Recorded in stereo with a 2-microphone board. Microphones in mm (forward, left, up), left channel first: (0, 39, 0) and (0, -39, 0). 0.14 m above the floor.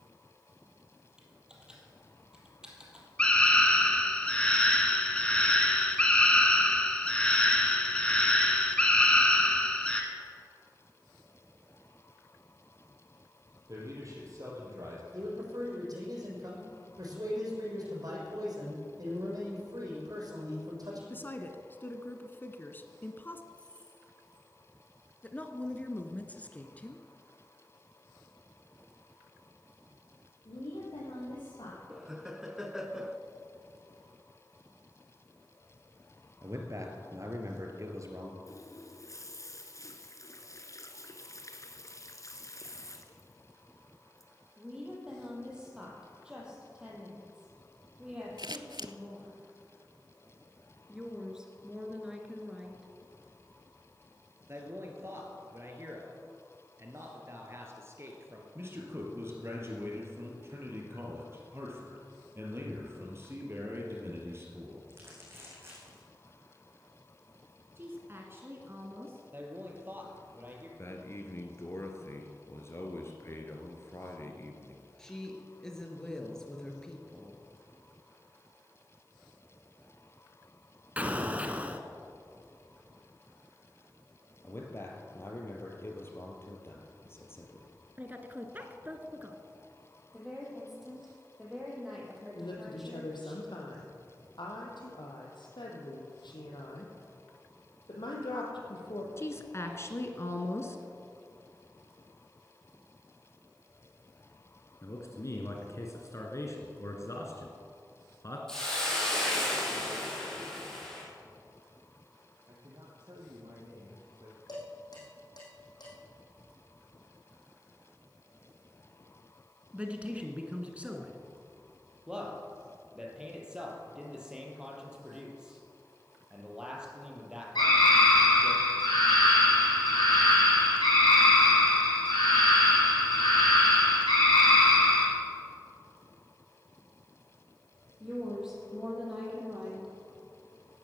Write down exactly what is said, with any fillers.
Their leadership seldom tries. They would prefer to retain his income, persuade his readers to buy poison, and remain free personally from touching. Beside it stood a group of figures, impossible that not one of your movements escaped you. We have been on this spot. I went back and I remembered it was wrong. We have been on this spot just ten minutes. We have fifty more. Yours more than I can write. Thy willing thought when I hear it, and not that thou hast escaped from it. Mister Cook was graduated from Trinity College, Hartford, and later from Seabury Divinity School. She's actually almost. Thy willing thought when I hear. That evening, Dorothy was always paid on Friday evening. She is in Wales with her people. I went back and I remembered it was wrong to have done, he said simply. When I got the clothes back, both were gone. The very instant, the very night of her departure. We looked at each other some time, eye to eye, steadily, she and I. But mine dropped before. She's actually almost. It looks to me like a case of starvation or exhaustion. Huh? I cannot tell you my name, but... Vegetation becomes accelerated. Love, that pain itself did the same conscience produce, and the last gleam of that yours more than I can write.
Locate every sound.
1.2 s typing on a keyboard: 10° right (ahead or behind), 3 m
3.2 s a scream: 15° left (ahead or behind), 1.5 m
13.7 s a man speaking: 45° right (ahead or behind), 5 m
15.1 s a man speaking: 55° right (ahead or behind), 6.5 m
21.1 s a woman speaking: 25° left (ahead or behind), 1.3 m
23.5 s keys jangling: 15° left (ahead or behind), 4 m
25.2 s a woman speaking: 20° left (ahead or behind), 1.4 m
30.4 s a woman speaking: 75° left (ahead or behind), 5 m
31.9 s laughter: 5° right (ahead or behind), 1.1 m
36.4 s a man speaking: 45° right (ahead or behind), 2.5 m
38.5 s a running tap: 45° left (ahead or behind), 1.4 m
44.6 s a woman speaking: 10° right (ahead or behind), 5.5 m
48.4 s scissors: 70° right (ahead or behind), 0.6 m
50.9 s a woman speaking: 10° right (ahead or behind), 2.5 m
54.5 s a man speaking: 35° right (ahead or behind), 3 m
58.5 s a man speaking: 35° right (ahead or behind), 4 m
64.9 s crumpling: 30° right (ahead or behind), 5.5 m
67.8 s a woman speaking: 30° right (ahead or behind), 1.8 m
69.3 s a man speaking: 25° right (ahead or behind), 3.5 m
70.8 s a man speaking: 35° left (ahead or behind), 2.5 m
75.0 s a woman speaking: 10° left (ahead or behind), 3 m
81.0 s an explosion: 20° right (ahead or behind), 1.2 m
84.4 s a man speaking: 35° left (ahead or behind), 3 m
88.0 s a woman speaking: 25° right (ahead or behind), 1.8 m
90.1 s a woman speaking: 5° right (ahead or behind), 4.5 m
92.3 s a woman speaking: 75° left (ahead or behind), 4 m
99.2 s a woman speaking: 35° left (ahead or behind), 1.7 m
104.8 s a man speaking: 40° left (ahead or behind), 2 m
108.5 s a hiss: 10° left (ahead or behind), 5 m
112.5 s a man speaking: 55° right (ahead or behind), 4 m
114.5 s dishes clattering: 65° left (ahead or behind), 5 m
119.7 s a man speaking: 15° right (ahead or behind), 1.8 m
122.1 s a man speaking: 10° right (ahead or behind), 3.5 m
127.5 s a scream: 75° left (ahead or behind), 6 m
138.0 s a woman speaking: 10° right (ahead or behind), 5.5 m